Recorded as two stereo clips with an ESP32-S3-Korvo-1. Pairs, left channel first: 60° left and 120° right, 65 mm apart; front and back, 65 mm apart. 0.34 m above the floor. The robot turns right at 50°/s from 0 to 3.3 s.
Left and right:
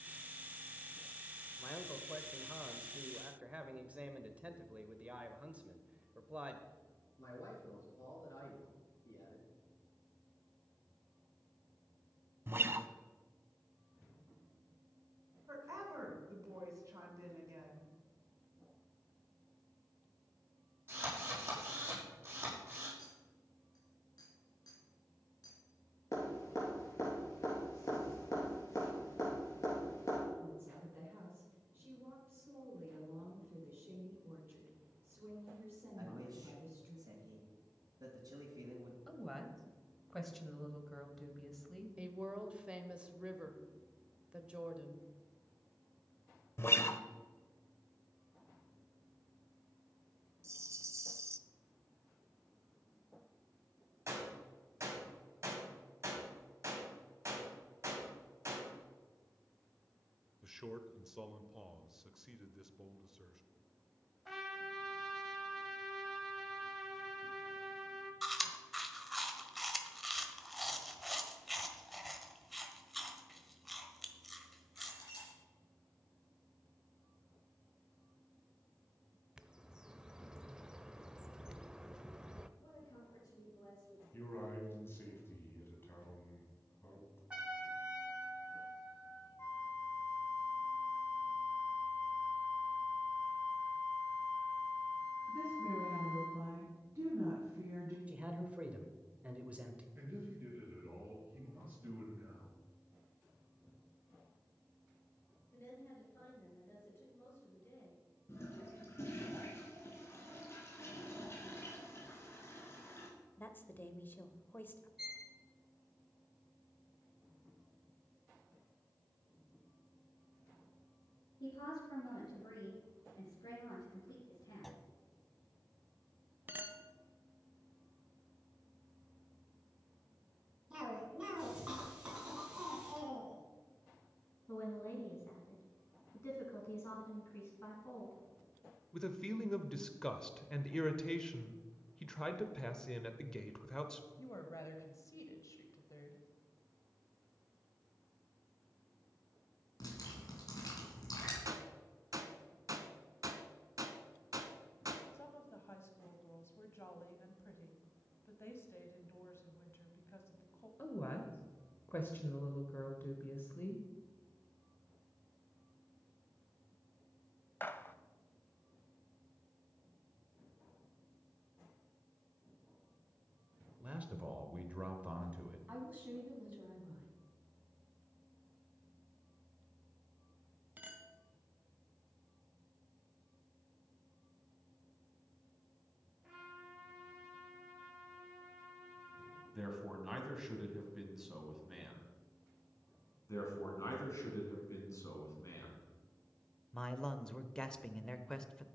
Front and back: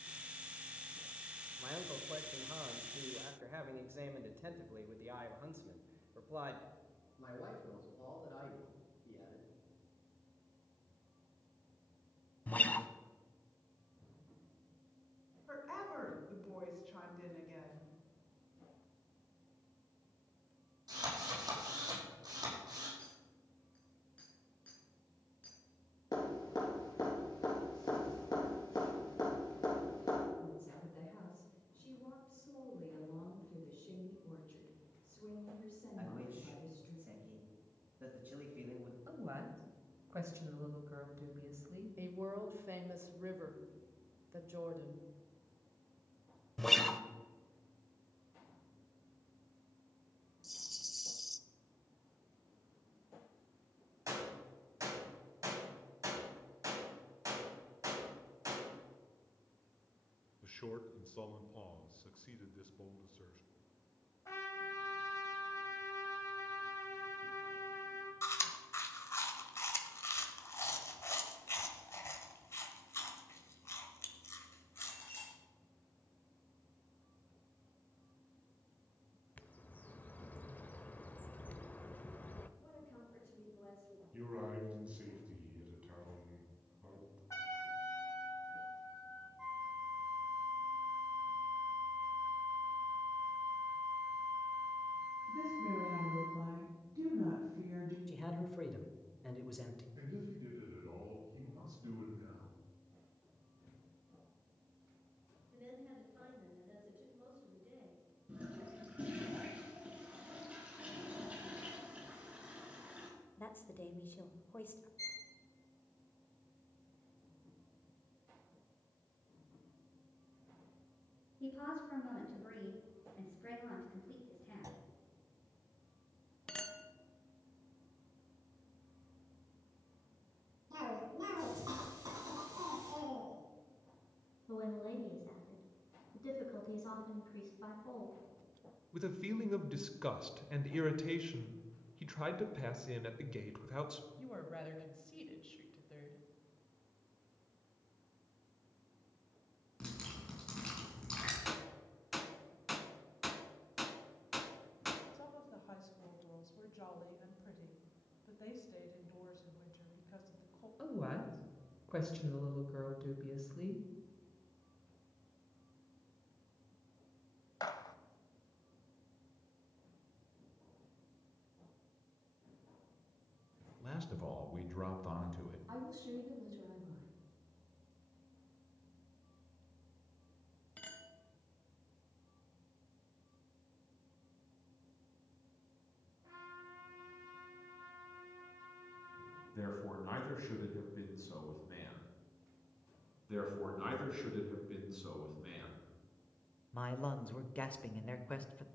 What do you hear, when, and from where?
1.6 s a man speaking: 100° left, 0.9 m; by 6.7 s 175° right, 0.9 m
7.2 s a man speaking: 25° left, 4.5 m
12.5 s a guitar: 65° right, 0.6 m
15.5 s a woman speaking: 90° right, 3 m
20.9 s a drill: 175° right, 5.5 m
23.0 s a clink: 70° left, 3.5 m
26.1 s dripping: 25° left, 4 m
30.4 s a woman speaking: 65° right, 3 m
36.0 s a man speaking: 125° right, 2.5 m
39.1 s a woman speaking: 145° left, 1.8 m
42.0 s a woman speaking: straight behind, 1.4 m
46.6 s a guitar: 85° left, 0.8 m
50.4 s a rattle: 95° right, 0.5 m
54.1 s a gunshot: 160° right, 2.5 m
60.4 s a man speaking: 45° right, 0.8 m
64.2 s a trumpet: 30° right, 1.7 m
68.2 s chewing: 30° right, 1.2 m
74.8 s a clink: 55° left, 4 m
79.4 s a bird: 50° right, 0.6 m
82.6 s a woman speaking: 55° left, 5 m
84.1 s a man speaking: 110° left, 3 m
87.3 s a trumpet: 45° right, 3 m
89.4 s a flute: 105° left, 3 m
95.3 s a woman speaking: 175° right, 3.5 m
98.1 s a man speaking: 85° right, 1.4 m
100.0 s a man speaking: 175° left, 6.5 m
105.5 s a woman speaking: 110° left, 6.5 m
108.3 s a toilet flushing: 110° left, 3 m
113.4 s a woman speaking: 30° left, 1.0 m
115.0 s a violin: 35° right, 2.5 m
121.4 s a woman speaking: 65° left, 4.5 m
124.6 s a clunk: 150° left, 1.1 m
126.5 s a clink: 75° right, 0.9 m
130.7 s a cough: 165° left, 4 m
134.5 s a woman speaking: 10° left, 4 m
138.9 s a man speaking: 120° left, 0.8 m
144.2 s a woman speaking: 75° left, 1.3 m
149.8 s dripping: 75° left, 3.5 m
151.4 s a gunshot: 90° right, 1.1 m
155.1 s a woman speaking: 15° left, 1.8 m
160.8 s a woman speaking: 75° left, 1.1 m
167.6 s a gunshot: 5° left, 0.5 m
173.8 s a man speaking: 80° right, 1.2 m
175.7 s a woman speaking: straight behind, 3.5 m
180.8 s a clink: 65° right, 1.4 m
186.2 s a trumpet: 160° left, 5.5 m
189.6 s a man speaking: 40° right, 1.9 m
193.3 s a man speaking: 100° left, 3.5 m
196.7 s a man speaking: straight ahead, 0.8 m